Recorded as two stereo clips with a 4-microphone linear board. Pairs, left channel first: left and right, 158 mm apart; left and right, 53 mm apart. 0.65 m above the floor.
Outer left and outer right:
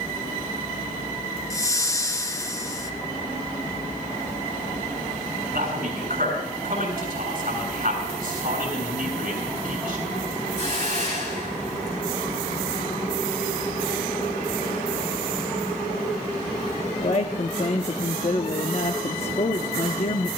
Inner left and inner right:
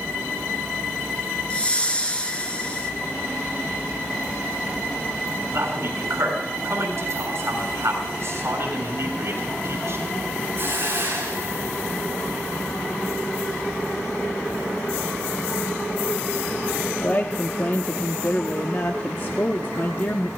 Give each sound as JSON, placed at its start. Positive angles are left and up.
{"t": 1.5, "sound": "a whoosh", "side_deg": 20, "distance_m": 1.3}
{"t": 5.5, "sound": "a man speaking", "side_deg": -55, "distance_m": 7.0}
{"t": 10.6, "sound": "a hiss", "side_deg": -45, "distance_m": 8.0}
{"t": 16.9, "sound": "a woman speaking", "side_deg": 45, "distance_m": 0.8}